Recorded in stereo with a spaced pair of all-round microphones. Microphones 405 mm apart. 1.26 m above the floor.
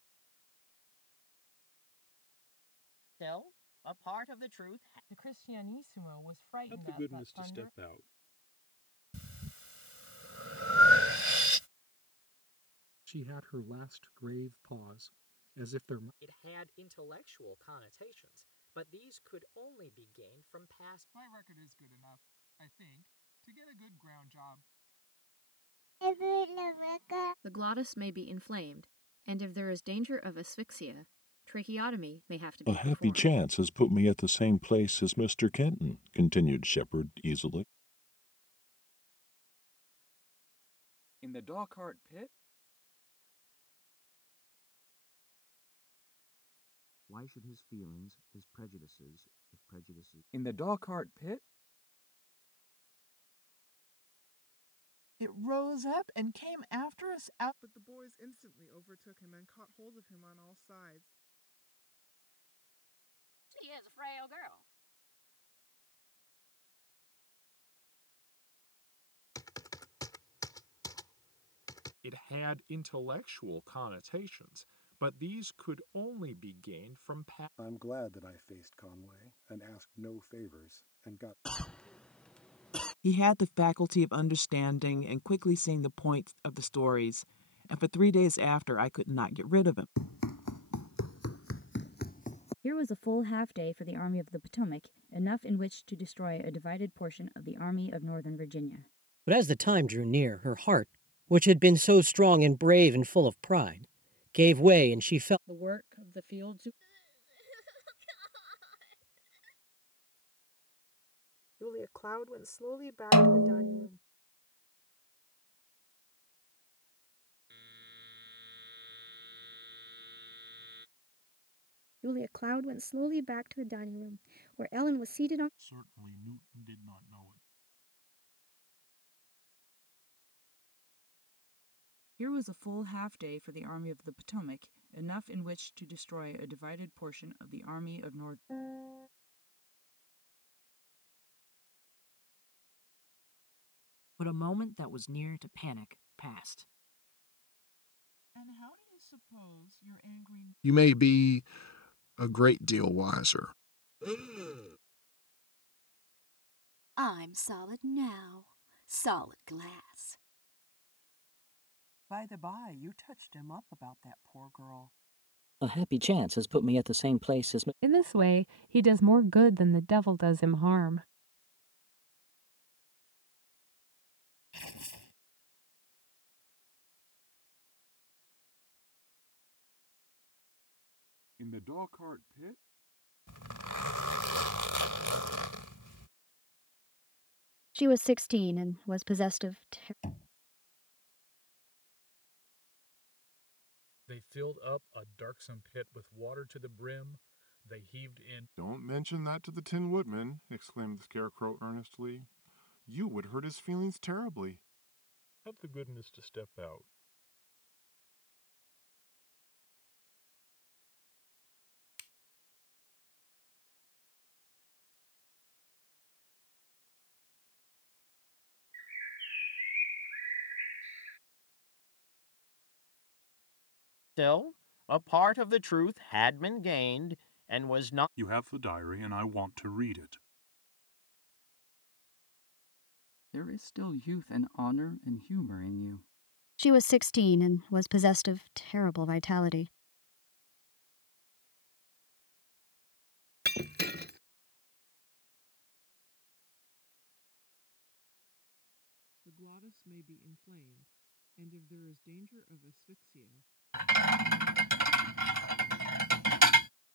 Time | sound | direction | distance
3.2 | a man speaking | 80° left | ?
5.1 | a woman speaking | 65° left (ahead or behind) | ?
6.7 | a man speaking | 25° left (ahead or behind) | ?
9.1 | breathing | 35° right (ahead or behind) | ?
13.1 | a man speaking | 40° right (ahead or behind) | ?
16.2 | a man speaking | 35° left (ahead or behind) | ?
21.1 | a woman speaking | 60° right (ahead or behind) | ?
26.0 | singing | 55° right (ahead or behind) | ?
27.4 | a woman speaking | 35° right (ahead or behind) | ?
32.7 | a man speaking | 20° left (ahead or behind) | ?
41.2 | a man speaking | centre (ahead or behind) | ?
47.1 | a man speaking | 10° left (ahead or behind) | ?
50.3 | a man speaking | 10° left (ahead or behind) | ?
55.2 | a woman speaking | 75° right (ahead or behind) | ?
57.6 | a woman speaking | centre (ahead or behind) | ?
63.5 | a woman speaking | 75° right (ahead or behind) | ?
69.3 | typing on a keyboard | 10° left (ahead or behind) | ?
72.0 | a man speaking | 45° right (ahead or behind) | ?
77.6 | a man speaking | 5° left (ahead or behind) | ?
81.5 | a cough | centre (ahead or behind) | ?
83.0 | a woman speaking | 50° left (ahead or behind) | ?
90.0 | running footsteps | 60° left (ahead or behind) | ?
92.6 | a woman speaking | 25° left (ahead or behind) | ?
99.3 | a man speaking | 20° right (ahead or behind) | ?
105.5 | a woman speaking | 25° right (ahead or behind) | ?
106.8 | crying | 30° right (ahead or behind) | ?
111.6 | a woman speaking | 5° left (ahead or behind) | ?
113.1 | a snare drum | 55° right (ahead or behind) | ?
117.5 | a buzzer | 25° right (ahead or behind) | ?
122.0 | a woman speaking | 25° right (ahead or behind) | ?
125.6 | a man speaking | 85° right | ?
132.2 | a woman speaking | 45° right (ahead or behind) | ?
138.5 | a piano | centre (ahead or behind) | ?
144.2 | a man speaking | 45° left (ahead or behind) | ?
148.3 | a woman speaking | 55° left (ahead or behind) | ?
150.6 | a man speaking | 45° left (ahead or behind) | ?
154.0 | a blender | centre (ahead or behind) | ?
157.0 | a woman speaking | 65° right (ahead or behind) | ?
162.1 | a woman speaking | 5° right (ahead or behind) | ?
165.6 | a man speaking | 15° right (ahead or behind) | ?
167.8 | a woman speaking | 75° right (ahead or behind) | ?
174.5 | tearing paper | 75° left (ahead or behind) | ?
181.4 | a man speaking | 65° right (ahead or behind) | ?
183.3 | a zipper | 45° right (ahead or behind) | ?
187.8 | a woman speaking | 5° right (ahead or behind) | ?
190.0 | knocking | 20° left (ahead or behind) | ?
194.1 | a man speaking | 30° right (ahead or behind) | ?
198.6 | a man speaking | 50° right (ahead or behind) | ?
205.4 | a man speaking | 5° left (ahead or behind) | ?
212.0 | a finger snap | 55° left (ahead or behind) | ?
218.7 | a bird | 45° right (ahead or behind) | ?
224.2 | a man speaking | 70° left (ahead or behind) | ?
228.2 | a man speaking | 75° right (ahead or behind) | ?
233.3 | a man speaking | 70° left (ahead or behind) | ?
236.6 | a woman speaking | 60° left (ahead or behind) | ?
243.4 | breaking glass | 25° right (ahead or behind) | ?
249.2 | a woman speaking | 25° right (ahead or behind) | ?
253.7 | a rattle | 50° right (ahead or behind) | ?